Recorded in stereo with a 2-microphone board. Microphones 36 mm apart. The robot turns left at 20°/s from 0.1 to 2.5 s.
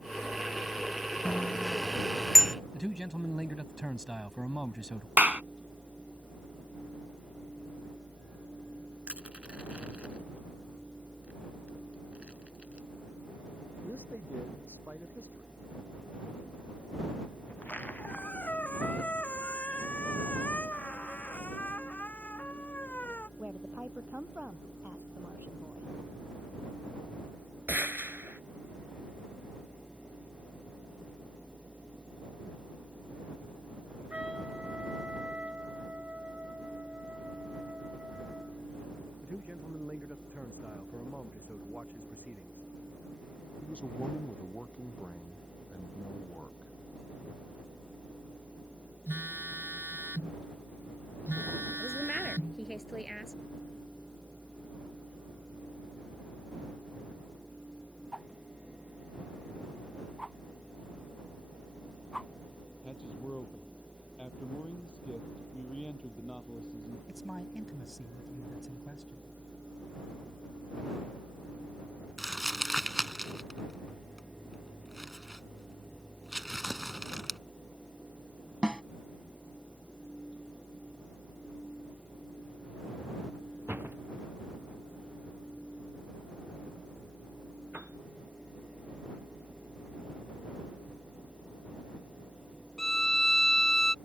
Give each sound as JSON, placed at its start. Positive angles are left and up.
{"t": 1.2, "sound": "a bicycle bell", "side_deg": 30}
{"t": 2.7, "sound": "a man speaking", "side_deg": -20}
{"t": 5.2, "sound": "a clap", "side_deg": -45}
{"t": 9.1, "sound": "crushing", "side_deg": -35}
{"t": 13.8, "sound": "a man speaking", "side_deg": -50}
{"t": 17.5, "sound": "a squeak", "side_deg": 50}
{"t": 23.4, "sound": "a woman speaking", "side_deg": -50}
{"t": 27.7, "sound": "a gunshot", "side_deg": -65}
{"t": 34.1, "sound": "a trumpet", "side_deg": -40}
{"t": 39.2, "sound": "a man speaking", "side_deg": -40}
{"t": 43.6, "sound": "a man speaking", "side_deg": 30}
{"t": 49.1, "sound": "a phone buzzing", "side_deg": -65}
{"t": 51.8, "sound": "a woman speaking", "side_deg": 5}
{"t": 58.1, "sound": "a whoosh", "side_deg": 10}
{"t": 62.8, "sound": "a man speaking", "side_deg": 30}
{"t": 67.1, "sound": "a man speaking", "side_deg": 15}
{"t": 72.2, "sound": "crumpling", "side_deg": 10}
{"t": 78.6, "sound": "a snare drum", "side_deg": -25}
{"t": 83.7, "sound": "a door slam", "side_deg": -80}
{"t": 87.7, "sound": "a piano", "side_deg": -55}
{"t": 92.8, "sound": "a violin", "side_deg": 20}